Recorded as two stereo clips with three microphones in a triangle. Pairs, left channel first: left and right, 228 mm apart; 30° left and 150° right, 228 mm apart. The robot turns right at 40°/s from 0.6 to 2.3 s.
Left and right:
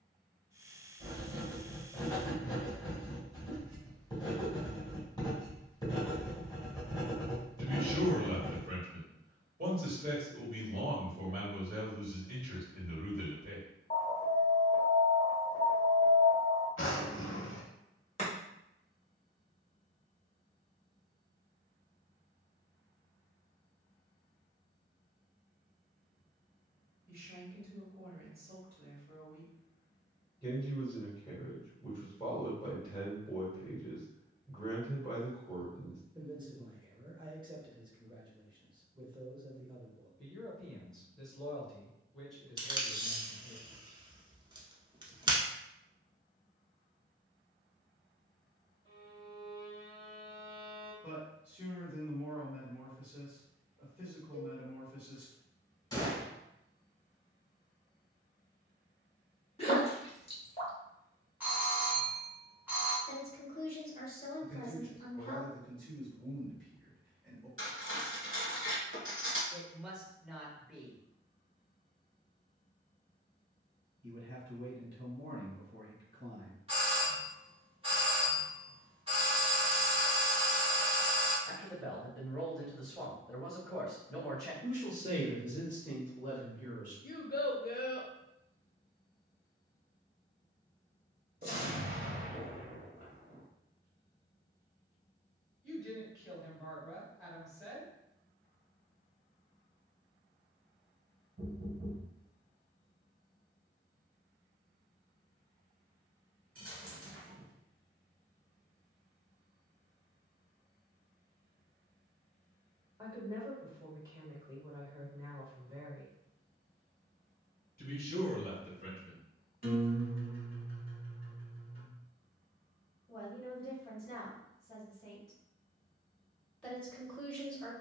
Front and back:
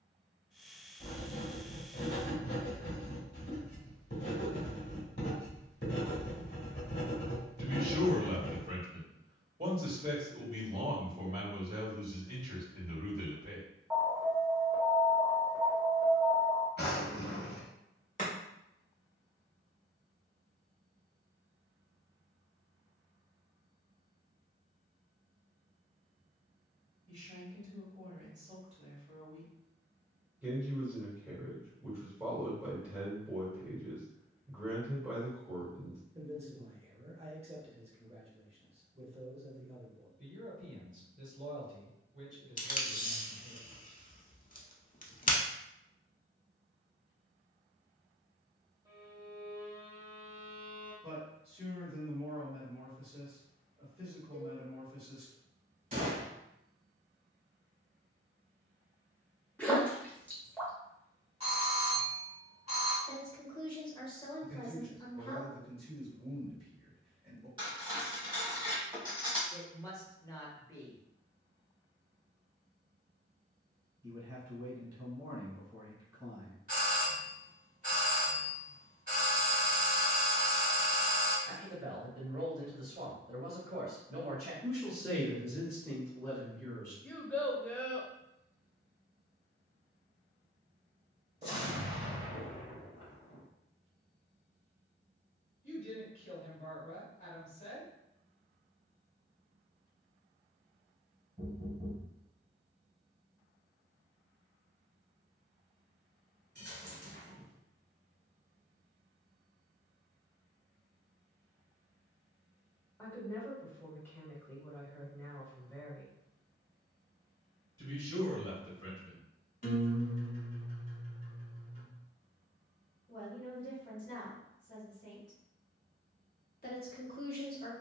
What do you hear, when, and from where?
1.0 s writing: 30° right, 1.2 m; by 8.6 s 25° left, 1.2 m
7.6 s a man speaking: 120° right, 1.7 m
13.9 s an alarm: 130° left, 1.3 m
16.8 s a drawer: 70° left, 0.7 m
18.2 s chopping: 50° left, 1.0 m
27.1 s a woman speaking: 105° right, 1.6 m
30.4 s a man speaking: 130° left, 1.4 m
36.1 s a man speaking: 135° right, 0.8 m
40.2 s a man speaking: 175° left, 1.3 m
42.6 s tape being pulled: 25° right, 0.6 m
48.9 s a violin: 150° left, 1.4 m
51.0 s a man speaking: 165° right, 1.4 m
54.3 s a cowbell: 120° right, 0.9 m
55.9 s a gunshot: 160° left, 1.3 m
59.6 s a splash: 105° left, 0.9 m
61.4 s a doorbell: 165° right, 1.3 m
63.1 s a woman speaking: 85° left, 1.3 m
64.4 s a man speaking: 175° left, 1.5 m
67.6 s cutlery clinking: 80° right, 1.0 m
69.5 s a woman speaking: 10° right, 0.8 m
74.0 s a man speaking: 85° right, 1.3 m
76.7 s a doorbell: 140° right, 1.6 m
81.5 s a man speaking: 175° left, 1.3 m
84.6 s a man speaking: 100° left, 1.2 m
87.0 s a child speaking: 110° left, 0.6 m
91.4 s an explosion: 105° right, 1.7 m
95.6 s a woman speaking: straight ahead, 1.7 m
101.4 s knocking: 110° right, 1.5 m
106.5 s a dropped coin: 105° right, 1.6 m
113.0 s a woman speaking: 40° right, 1.4 m
117.8 s a man speaking: 95° left, 1.7 m
119.6 s a guitar: 65° left, 1.4 m
123.1 s a woman speaking: 40° left, 1.4 m
126.6 s a woman speaking: 10° left, 1.3 m